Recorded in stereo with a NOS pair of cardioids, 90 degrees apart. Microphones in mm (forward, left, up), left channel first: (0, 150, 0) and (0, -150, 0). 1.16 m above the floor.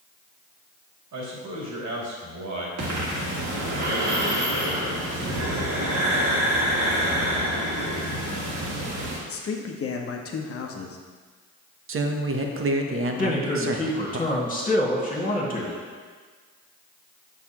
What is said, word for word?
I suppose you're asking why. The street began by two houses. Soon we had cleared the Jenny couldn't keep her tongue still if she wanted to.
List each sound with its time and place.
1.1 s a man speaking: 70° right, 2.5 m
2.8 s breathing: 65° right, 2.5 m
9.3 s a man speaking: 50° left, 1.2 m
11.9 s a man speaking: 45° right, 1.0 m
13.2 s a man speaking: 30° left, 2 m